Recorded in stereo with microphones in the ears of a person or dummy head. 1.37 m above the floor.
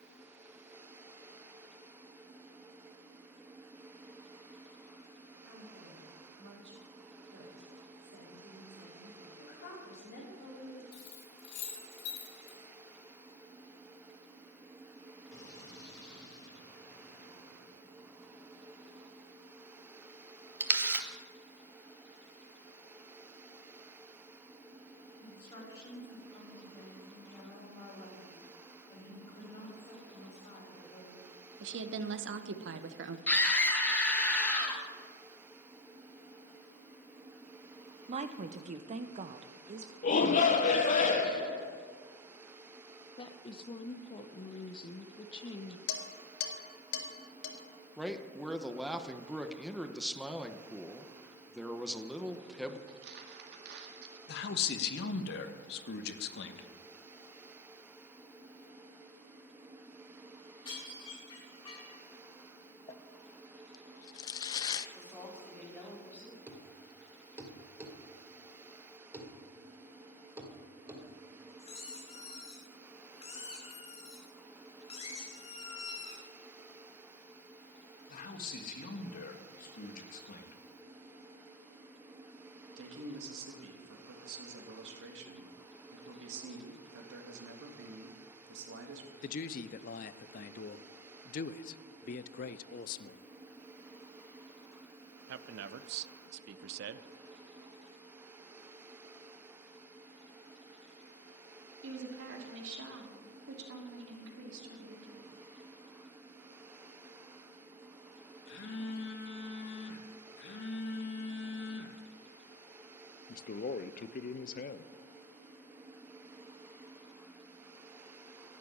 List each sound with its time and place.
5.4 s a woman speaking: 70° right (ahead or behind), 5 m
9.4 s a woman speaking: 60° left (ahead or behind), 5.5 m
10.9 s keys jangling: 80° left, 4.5 m
15.3 s an explosion: 20° left (ahead or behind), 4 m
20.6 s a camera shutter: 10° right (ahead or behind), 1.2 m
25.2 s a woman speaking: 30° left (ahead or behind), 7 m
31.6 s a woman speaking: 75° right (ahead or behind), 1.0 m
33.3 s a scream: 10° left (ahead or behind), 2 m
38.1 s a woman speaking: 40° right (ahead or behind), 0.9 m
40.0 s a shout: 40° left (ahead or behind), 1.3 m
43.2 s a woman speaking: 30° left (ahead or behind), 0.8 m
45.9 s dishes clattering: 75° left (ahead or behind), 2 m
48.0 s a man speaking: centre (ahead or behind), 0.9 m
52.9 s crumpling: 65° right (ahead or behind), 2 m
54.3 s a man speaking: 65° left (ahead or behind), 1.3 m
60.6 s dishes clattering: 30° left (ahead or behind), 6.5 m
62.9 s crumpling: 20° left (ahead or behind), 0.6 m
65.0 s a woman speaking: 10° left (ahead or behind), 4 m
66.5 s a thud: 15° right (ahead or behind), 2.5 m
71.6 s a squeak: 35° left (ahead or behind), 1.8 m
78.1 s a man speaking: 55° left (ahead or behind), 1.5 m
82.8 s a man speaking: 85° right, 2 m
89.2 s a man speaking: 45° left (ahead or behind), 0.5 m
95.3 s a man speaking: 65° right (ahead or behind), 0.6 m
101.8 s a woman speaking: 85° right, 2.5 m
108.5 s a phone buzzing: 65° left (ahead or behind), 1.5 m
113.3 s a man speaking: 45° left (ahead or behind), 0.5 m